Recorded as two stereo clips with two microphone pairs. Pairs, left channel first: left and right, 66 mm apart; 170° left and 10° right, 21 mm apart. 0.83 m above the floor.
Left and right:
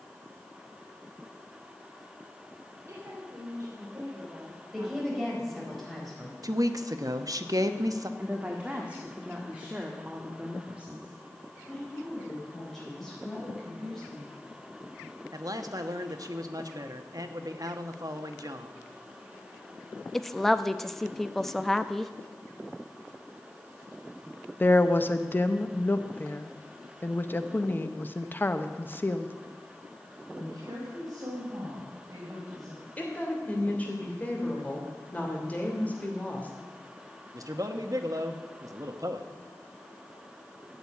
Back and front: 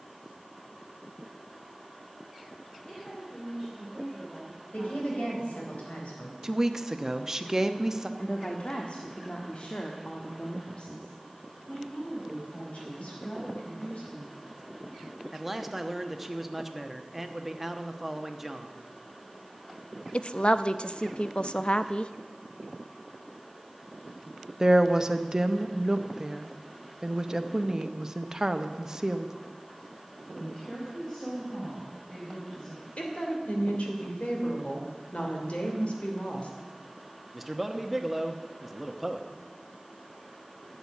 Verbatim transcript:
They came again several times for Two weeks ago, she gave me some. And as I left, she could not be sure of all the phone numbers. Presumably apologies for all the confusing. At last I learned that she was much better and would be out on the following job. It's lovely to see people so happy. There was a dim nook there in which Eponine was entirely concealed. Carefully so long, if that opinion should be favorable, not a day must be lost. Mister Bonamy Bigelow is a little poet.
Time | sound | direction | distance
2.9 | a woman speaking | 135° right | 3 m
4.7 | a woman speaking | straight behind | 4.5 m
6.4 | a woman speaking | 80° right | 0.9 m
8.2 | a woman speaking | 160° right | 1.4 m
11.7 | a woman speaking | 175° left | 4 m
15.3 | a man speaking | 95° right | 1.0 m
20.1 | a woman speaking | 175° left | 0.6 m
24.6 | a woman speaking | 50° left | 0.8 m
30.3 | a woman speaking | 120° right | 3.5 m
33.0 | a woman speaking | 155° left | 3 m
37.3 | a man speaking | 100° right | 1.2 m